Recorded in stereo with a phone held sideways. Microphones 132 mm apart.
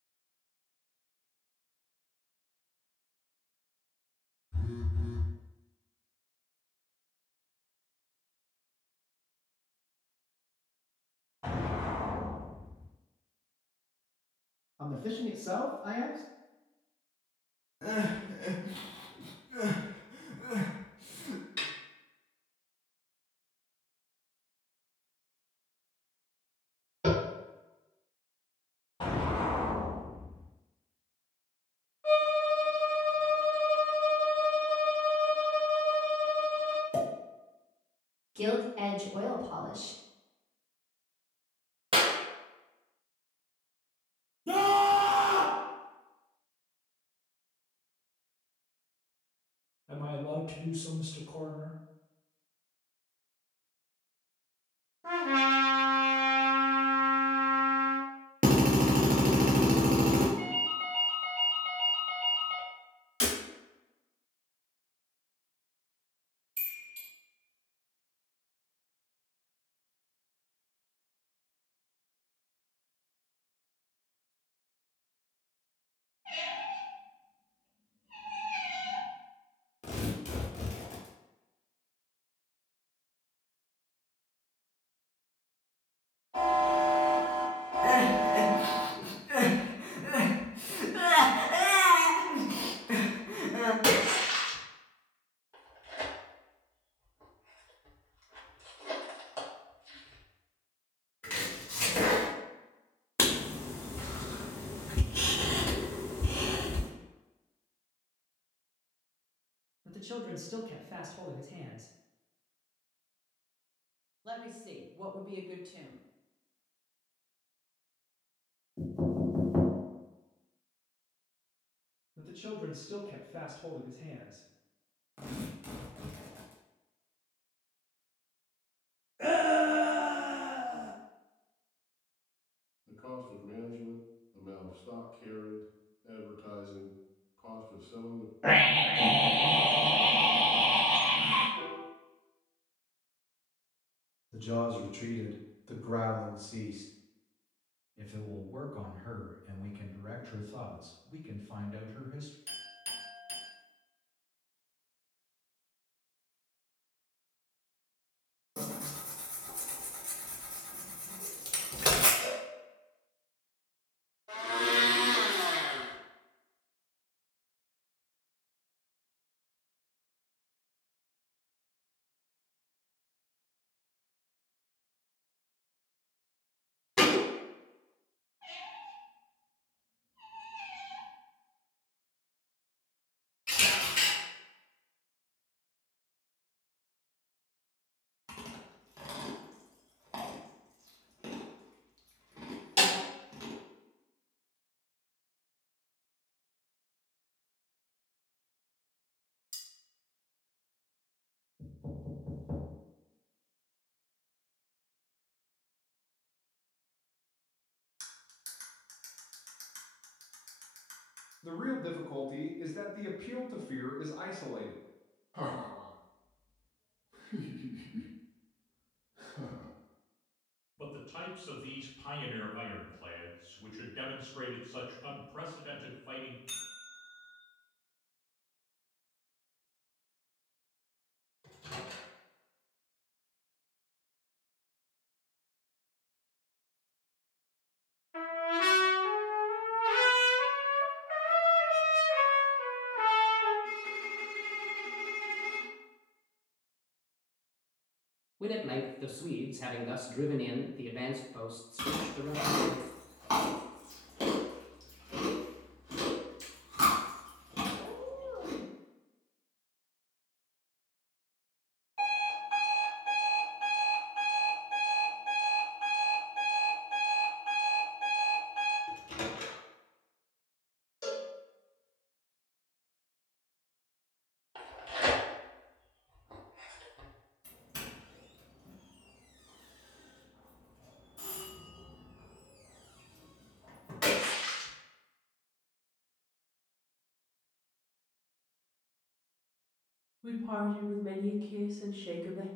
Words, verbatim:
On the fishing itself? I asked. Gilt edge oil polish. Am I allowed to do so, Mister Coroner? But the children still kept fast hold of his hands. Let me see. What would be a good tune? But the children still kept fast hold of his hands. The cost of management, amount of stock carried, advertising, cost of selling the... The jaws retreated, the growling ceased. If it will work on her and we can direct her thoughts, we can find out her history. The real difficulty is that the appeal to fear is isolated. But the types of these pioneer ironclads, which had demonstrated such unprecedented fighting... When at length the Swedes, having thus driven in the advanced posts, reached the Russian... We parted with many a kiss and shake of the hand.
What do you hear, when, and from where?
4.5 s a phone buzzing: 15° left (ahead or behind), 1.1 m
11.4 s an explosion: 20° right (ahead or behind), 0.9 m
14.8 s a man speaking: 30° right (ahead or behind), 1.4 m
17.8 s crying: 45° left (ahead or behind), 0.9 m
21.6 s a snare drum: 15° left (ahead or behind), 1.5 m
27.0 s tapping: 60° right (ahead or behind), 0.8 m
29.0 s an explosion: 35° left (ahead or behind), 0.8 m
32.0 s a violin: 15° left (ahead or behind), 0.8 m
36.9 s a pop: 10° right (ahead or behind), 1.1 m
38.4 s a woman speaking: 55° right (ahead or behind), 1.3 m
41.9 s a clap: 40° right (ahead or behind), 0.6 m
44.5 s a scream: 40° right (ahead or behind), 0.7 m
49.9 s a man speaking: 30° left (ahead or behind), 0.6 m
55.0 s a trumpet: 20° right (ahead or behind), 0.7 m
58.4 s a drill: 80° right, 0.5 m
60.4 s a ringtone: 10° left (ahead or behind), 1.2 m
63.2 s breaking glass: 45° left (ahead or behind), 0.8 m
66.6 s a chime: 50° right (ahead or behind), 1.7 m
76.2 s a squeak: 70° right (ahead or behind), 1.0 m
79.8 s tearing paper: 55° left (ahead or behind), 0.7 m
86.3 s a buzzer: 40° right (ahead or behind), 1.6 m
87.8 s crying: 10° left (ahead or behind), 0.5 m
93.8 s a splash: 70° right (ahead or behind), 1.4 m
95.5 s tearing paper: 20° right (ahead or behind), 0.9 m
101.2 s chopping: 10° left (ahead or behind), 1.3 m
103.2 s writing: 15° left (ahead or behind), 0.5 m
109.8 s a man speaking: 25° right (ahead or behind), 0.6 m
114.2 s a woman speaking: 35° right (ahead or behind), 0.5 m
118.8 s knocking: centre (ahead or behind), 1.0 m
122.2 s a man speaking: 35° right (ahead or behind), 1.0 m
125.2 s tearing paper: 15° right (ahead or behind), 0.6 m
129.2 s a shout: 20° right (ahead or behind), 1.5 m
132.9 s a man speaking: 30° left (ahead or behind), 1.2 m
138.4 s a scream: 5° right (ahead or behind), 0.7 m
141.6 s a piano: 55° left (ahead or behind), 1.0 m
144.3 s a man speaking: 50° left (ahead or behind), 0.9 m
148.0 s a man speaking: 50° right (ahead or behind), 1.6 m
152.5 s a clink: 50° right (ahead or behind), 0.8 m
158.6 s tearing paper: 30° right (ahead or behind), 0.5 m
162.2 s a cowbell: 30° right (ahead or behind), 1.5 m
164.3 s a blender: 30° right (ahead or behind), 1.0 m
177.0 s a thud: centre (ahead or behind), 0.7 m
178.4 s a squeak: 20° right (ahead or behind), 0.6 m
183.5 s a camera shutter: 75° left (ahead or behind), 0.7 m
188.3 s chewing: 25° right (ahead or behind), 0.5 m
192.8 s a snare drum: 50° right (ahead or behind), 1.1 m
199.5 s cutlery clinking: 75° right (ahead or behind), 1.0 m
201.6 s knocking: 35° right (ahead or behind), 1.2 m
208.0 s cutlery clinking: 60° right (ahead or behind), 0.6 m
211.4 s a man speaking: 30° left (ahead or behind), 0.6 m
215.3 s laughter: 30° right (ahead or behind), 0.7 m
220.8 s a man speaking: 20° left (ahead or behind), 1.4 m
226.5 s a bell: centre (ahead or behind), 0.6 m
231.4 s a microwave: 40° right (ahead or behind), 1.2 m
238.1 s a trumpet: 80° left, 0.7 m
243.6 s a violin: 80° left, 0.6 m
248.4 s a man speaking: 10° right (ahead or behind), 1.0 m
251.8 s chewing: 25° right (ahead or behind), 1.0 m
257.7 s a cat meowing: 5° right (ahead or behind), 1.2 m
262.0 s an alarm clock: 50° right (ahead or behind), 1.5 m
268.9 s a microwave: 70° left (ahead or behind), 0.5 m
271.0 s a cowbell: 25° left (ahead or behind), 1.0 m
274.6 s tearing paper: 35° right (ahead or behind), 0.6 m
277.4 s a doorbell: 25° right (ahead or behind), 1.2 m
284.0 s a splash: 5° left (ahead or behind), 1.2 m
290.2 s a woman speaking: 35° right (ahead or behind), 1.0 m